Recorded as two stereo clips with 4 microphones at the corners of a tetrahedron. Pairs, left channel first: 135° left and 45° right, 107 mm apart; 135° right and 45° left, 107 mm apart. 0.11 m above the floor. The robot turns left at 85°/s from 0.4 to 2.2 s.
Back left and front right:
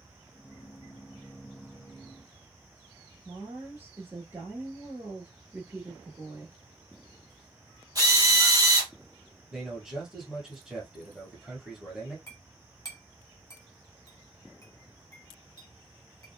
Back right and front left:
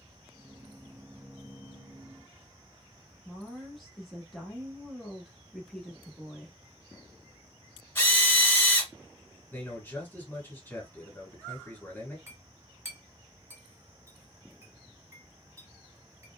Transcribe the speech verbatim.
Mars is a dying world, repeated the boy. They know just as much as Jeff did about the countries where they make...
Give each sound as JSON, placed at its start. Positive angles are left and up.
{"t": 3.2, "sound": "a woman speaking", "azimuth_deg": -50, "distance_m": 1.1}
{"t": 8.0, "sound": "a drill", "azimuth_deg": -75, "distance_m": 1.3}
{"t": 9.5, "sound": "a man speaking", "azimuth_deg": -120, "distance_m": 1.3}
{"t": 12.3, "sound": "a clink", "azimuth_deg": 90, "distance_m": 1.4}